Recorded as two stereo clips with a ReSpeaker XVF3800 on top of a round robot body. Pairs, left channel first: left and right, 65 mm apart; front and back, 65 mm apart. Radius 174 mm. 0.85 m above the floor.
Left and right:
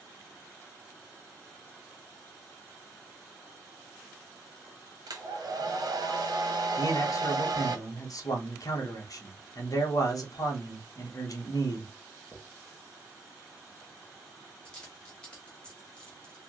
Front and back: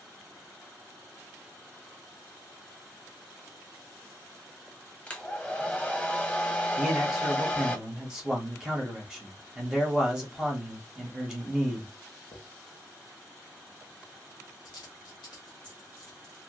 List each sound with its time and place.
5.1 s a hair dryer: 75° right, 1.0 m
6.8 s a man speaking: 100° left, 1.2 m
12.3 s a dropped coin: 15° left, 0.5 m